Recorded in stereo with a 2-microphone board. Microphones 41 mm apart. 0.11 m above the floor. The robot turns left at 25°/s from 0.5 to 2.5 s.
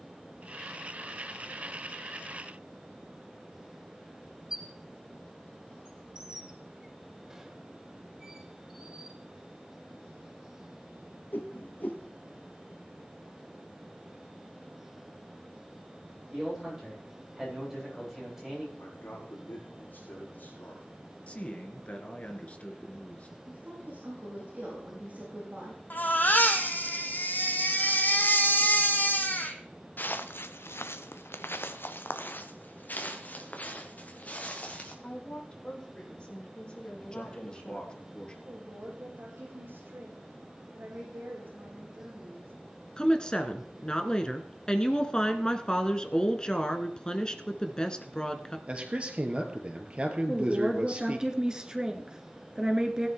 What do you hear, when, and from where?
4.5 s a squeak: 15° right (ahead or behind), 4 m
11.3 s a whoosh: 50° left (ahead or behind), 1.6 m
16.3 s a man speaking: 10° right (ahead or behind), 10 m
18.8 s a man speaking: 55° left (ahead or behind), 7 m
21.3 s a man speaking: 35° left (ahead or behind), 1.8 m
23.5 s a woman speaking: 40° right (ahead or behind), 5.5 m
25.9 s a baby crying: 50° left (ahead or behind), 1.4 m
30.0 s footsteps: 50° left (ahead or behind), 1.2 m; by 34.9 s 35° left (ahead or behind), 4 m
35.0 s a woman speaking: 25° left (ahead or behind), 4.5 m
37.0 s a man speaking: 25° left (ahead or behind), 3 m
38.5 s a woman speaking: 60° right (ahead or behind), 6.5 m
43.0 s a woman speaking: 20° left (ahead or behind), 1.1 m
48.7 s a man speaking: 30° right (ahead or behind), 2 m
50.3 s a woman speaking: 20° right (ahead or behind), 1.5 m